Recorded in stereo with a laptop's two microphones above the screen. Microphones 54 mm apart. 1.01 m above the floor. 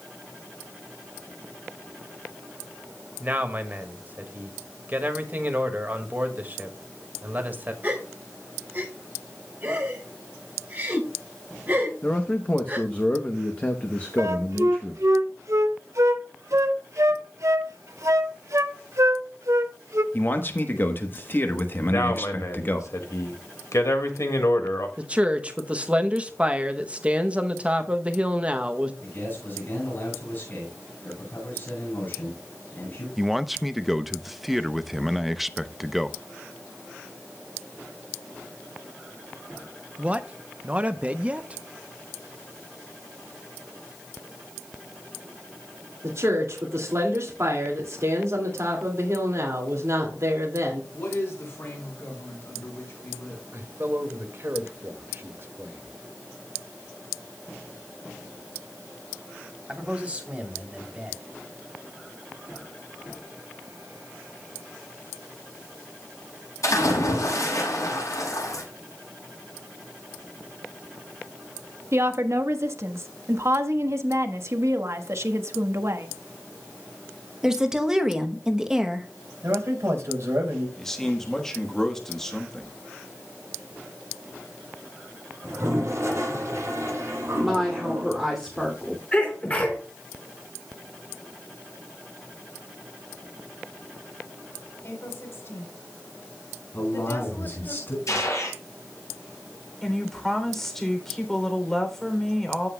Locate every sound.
3.2 s a man speaking: 35° right (ahead or behind), 1.6 m
7.8 s a gasp: 35° right (ahead or behind), 7 m
12.0 s a man speaking: 30° left (ahead or behind), 0.8 m
14.2 s a flute: 65° right (ahead or behind), 0.7 m
20.1 s a man speaking: 40° left (ahead or behind), 1.1 m
21.9 s a man speaking: 65° left (ahead or behind), 1.8 m
25.0 s a woman speaking: 20° right (ahead or behind), 0.8 m
29.0 s a man speaking: 40° left (ahead or behind), 7 m
33.2 s a man speaking: 5° right (ahead or behind), 0.7 m
40.0 s a man speaking: 25° right (ahead or behind), 0.7 m
46.0 s a woman speaking: 60° right (ahead or behind), 2 m
50.9 s a man speaking: 45° left (ahead or behind), 5 m
53.5 s a man speaking: 45° right (ahead or behind), 1.8 m
59.7 s a man speaking: 25° right (ahead or behind), 3 m
66.6 s a splash: 75° left (ahead or behind), 7 m
71.9 s a woman speaking: 55° right (ahead or behind), 1.3 m
77.4 s a woman speaking: 10° right (ahead or behind), 0.9 m
79.4 s a man speaking: 50° right (ahead or behind), 4.5 m
80.8 s a man speaking: 10° left (ahead or behind), 1.3 m
85.4 s a toilet flushing: 55° right (ahead or behind), 5.5 m
87.4 s a woman speaking: 5° right (ahead or behind), 2.5 m
89.1 s a sneeze: 30° left (ahead or behind), 3 m
94.8 s a woman speaking: 55° left (ahead or behind), 4 m
96.7 s a man speaking: 40° left (ahead or behind), 6 m
98.1 s a gunshot: 65° left (ahead or behind), 7.5 m
99.8 s a woman speaking: 5° left (ahead or behind), 3 m